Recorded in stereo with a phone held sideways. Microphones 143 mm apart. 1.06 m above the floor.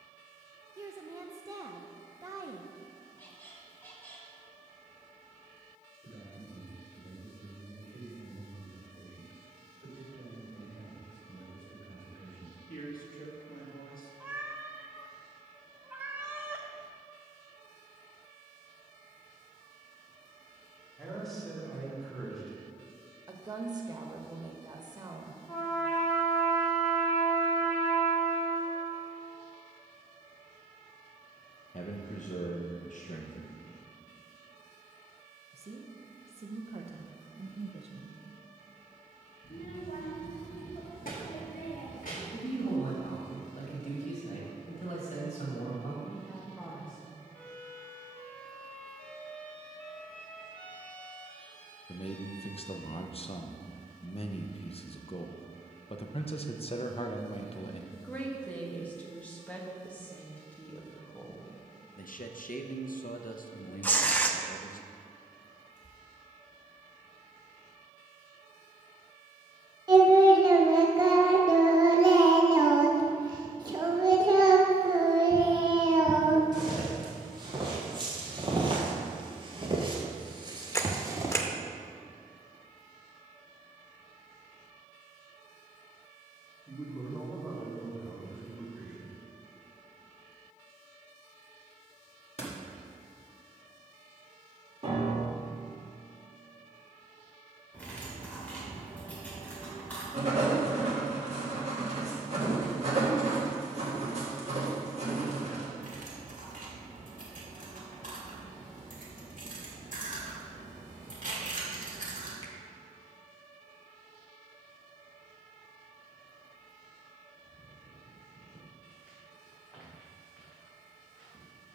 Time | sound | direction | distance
0.8 | a woman speaking | 25° right (ahead or behind) | 0.5 m
3.2 | a squeak | 15° left (ahead or behind) | 1.3 m
6.0 | a man speaking | 70° right (ahead or behind) | 2.5 m
12.7 | a man speaking | 85° left | 1.4 m
14.2 | a cat meowing | 15° right (ahead or behind) | 0.7 m
21.0 | a man speaking | centre (ahead or behind) | 2.5 m
23.3 | a woman speaking | 30° right (ahead or behind) | 0.9 m
25.5 | a trumpet | 30° left (ahead or behind) | 2.5 m
31.7 | a man speaking | 60° left (ahead or behind) | 0.7 m
35.5 | a woman speaking | 50° right (ahead or behind) | 0.6 m
39.4 | a child speaking | 75° left (ahead or behind) | 1.2 m
42.3 | a man speaking | 55° left (ahead or behind) | 1.5 m
46.0 | a man speaking | 5° left (ahead or behind) | 1.0 m
47.3 | a violin | 10° left (ahead or behind) | 1.4 m
51.9 | a man speaking | 45° left (ahead or behind) | 0.6 m
57.9 | a woman speaking | 10° left (ahead or behind) | 1.2 m
62.0 | a man speaking | 75° left (ahead or behind) | 0.6 m
63.8 | tearing paper | 10° left (ahead or behind) | 0.6 m
65.8 | tearing paper | 65° right (ahead or behind) | 2.5 m
69.9 | singing | 30° right (ahead or behind) | 0.9 m
76.5 | footsteps | 30° right (ahead or behind) | 2.5 m
80.7 | a camera shutter | 20° left (ahead or behind) | 0.7 m
86.7 | a man speaking | 5° right (ahead or behind) | 2 m
92.4 | a door slam | 45° left (ahead or behind) | 1.5 m
94.8 | a piano | 40° right (ahead or behind) | 2 m
97.7 | cutlery clinking | 10° left (ahead or behind) | 2.5 m
100.1 | writing | 50° right (ahead or behind) | 1.9 m
105.8 | cutlery clinking | 65° right (ahead or behind) | 1.7 m
112.4 | a finger snap | 30° left (ahead or behind) | 0.8 m
117.4 | footsteps | 25° right (ahead or behind) | 3 m